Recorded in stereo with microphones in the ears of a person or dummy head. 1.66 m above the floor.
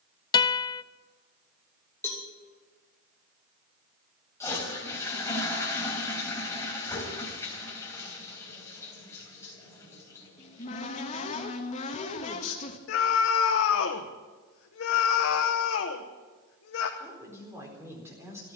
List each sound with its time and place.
0.3 s a guitar: 25° left (ahead or behind), 0.5 m
2.0 s a cowbell: 15° left (ahead or behind), 2 m
4.4 s a toilet flushing: 15° left (ahead or behind), 3.5 m
10.4 s a cupboard door: 35° left (ahead or behind), 1.6 m
12.9 s a scream: 65° left (ahead or behind), 1.2 m
17.0 s a woman speaking: 15° right (ahead or behind), 4.5 m